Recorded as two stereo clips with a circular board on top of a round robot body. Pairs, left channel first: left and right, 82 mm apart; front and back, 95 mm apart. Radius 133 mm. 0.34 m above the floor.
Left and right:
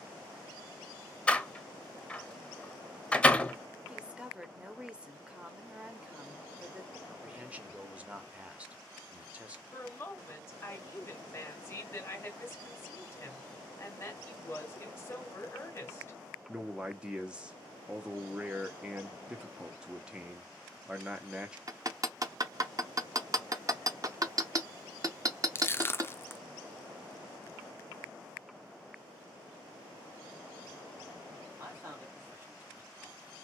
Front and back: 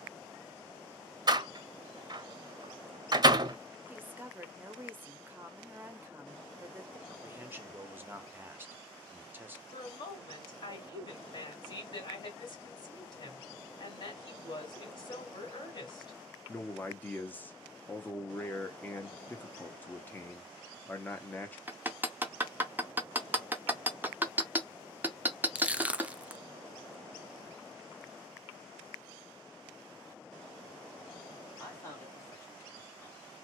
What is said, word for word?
He discovered no reason, common or uncommon, for the comprehension bill was not passed. For a moment, I even fancied that I had misconceived him, and that he was in sober earnest. Novel ideas, although rare and difficult to attain, are not natural. I found it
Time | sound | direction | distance
1.3 | a door slam | 160° left | 0.7 m
3.9 | a woman speaking | 150° right | 1.0 m
7.1 | a man speaking | 145° right | 1.0 m
9.7 | a woman speaking | 30° left | 1.9 m
16.5 | a man speaking | 30° right | 0.8 m
21.7 | hammering | 115° right | 0.8 m
25.6 | crushing | 115° left | 0.6 m
31.6 | a man speaking | 45° right | 1.9 m